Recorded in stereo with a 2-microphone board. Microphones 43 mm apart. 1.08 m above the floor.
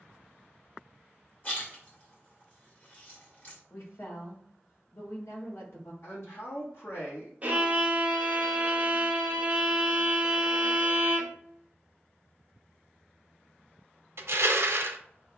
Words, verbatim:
We fell, but we never let the violence. And how, pray,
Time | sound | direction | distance
1.4 | a splash | 40° left (ahead or behind) | 1.9 m
3.7 | a woman speaking | 75° left (ahead or behind) | 2 m
6.0 | a man speaking | 85° left | 1.4 m
7.4 | a violin | 30° right (ahead or behind) | 1.2 m
14.2 | crushing | 75° right (ahead or behind) | 0.6 m